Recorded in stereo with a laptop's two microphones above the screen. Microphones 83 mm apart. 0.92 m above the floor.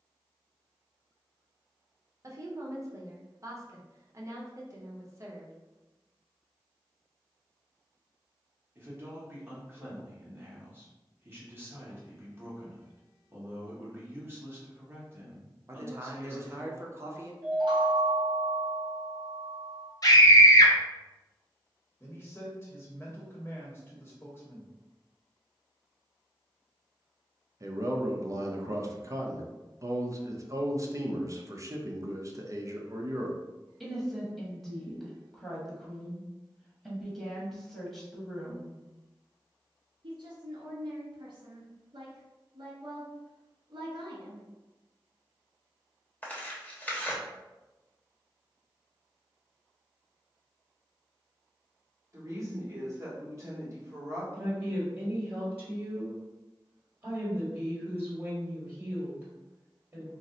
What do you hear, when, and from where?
2.2 s a woman speaking: 40° right (ahead or behind), 0.8 m
8.8 s a man speaking: 25° right (ahead or behind), 1.3 m
15.7 s a man speaking: 30° right (ahead or behind), 0.5 m
17.4 s a chime: 60° right (ahead or behind), 0.8 m
20.0 s a scream: 45° left (ahead or behind), 0.7 m
22.0 s a man speaking: 30° left (ahead or behind), 0.9 m
27.6 s a man speaking: 40° right (ahead or behind), 0.5 m
33.8 s a woman speaking: centre (ahead or behind), 1.3 m
40.0 s a woman speaking: 70° right (ahead or behind), 1.3 m
46.2 s tearing paper: 20° left (ahead or behind), 0.9 m
52.1 s a woman speaking: 35° right (ahead or behind), 1.5 m
54.3 s a woman speaking: 30° right (ahead or behind), 1.6 m